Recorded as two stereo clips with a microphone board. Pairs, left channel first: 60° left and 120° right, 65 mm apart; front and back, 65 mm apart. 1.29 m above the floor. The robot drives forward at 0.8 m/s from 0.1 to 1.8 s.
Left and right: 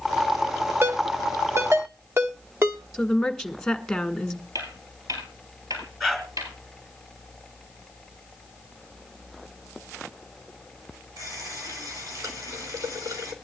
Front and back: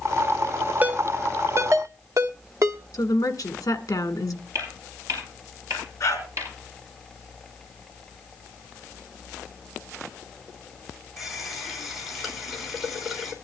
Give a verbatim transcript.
So the merchant sat down as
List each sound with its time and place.
0.8 s a ringtone: 130° right, 0.8 m; by 2.8 s 160° right, 1.4 m
2.9 s a woman speaking: 30° right, 1.6 m
4.5 s footsteps: 140° right, 9.5 m
6.0 s a dog barking: 40° right, 4.5 m
11.2 s a running tap: 90° right, 3 m